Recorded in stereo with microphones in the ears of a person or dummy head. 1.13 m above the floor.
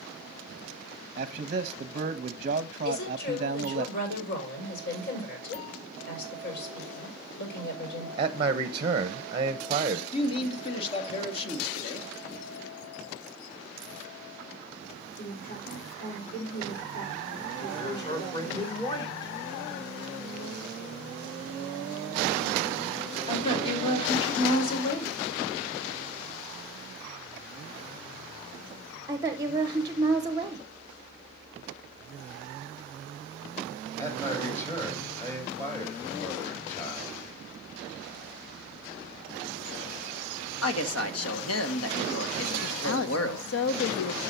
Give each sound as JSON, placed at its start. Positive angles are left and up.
{"t": 1.2, "sound": "a man speaking", "side_deg": -45, "distance_m": 0.8}
{"t": 2.9, "sound": "a woman speaking", "side_deg": 55, "distance_m": 5.5}
{"t": 8.2, "sound": "a man speaking", "side_deg": -20, "distance_m": 0.7}
{"t": 10.1, "sound": "a man speaking", "side_deg": 25, "distance_m": 2.0}
{"t": 15.2, "sound": "a woman speaking", "side_deg": 50, "distance_m": 3.5}
{"t": 17.7, "sound": "a man speaking", "side_deg": 25, "distance_m": 2.5}
{"t": 23.3, "sound": "a woman speaking", "side_deg": 30, "distance_m": 4.0}
{"t": 29.1, "sound": "a woman speaking", "side_deg": -15, "distance_m": 0.7}
{"t": 34.0, "sound": "a man speaking", "side_deg": 10, "distance_m": 6.0}
{"t": 40.6, "sound": "a woman speaking", "side_deg": 80, "distance_m": 1.6}
{"t": 42.6, "sound": "a woman speaking", "side_deg": 75, "distance_m": 0.6}